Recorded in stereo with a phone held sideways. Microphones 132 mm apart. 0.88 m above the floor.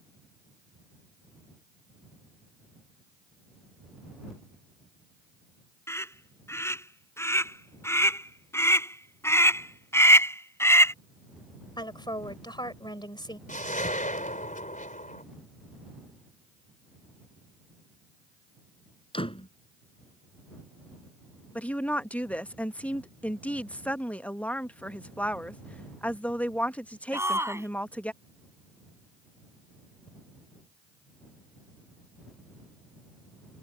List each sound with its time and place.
5.9 s a scream: 20° left (ahead or behind)
11.8 s a woman speaking: 35° left (ahead or behind)
13.5 s a whoosh: 80° left
19.1 s a door slam: 45° left (ahead or behind)
21.6 s a woman speaking: 10° left (ahead or behind)
27.1 s a shout: 20° right (ahead or behind)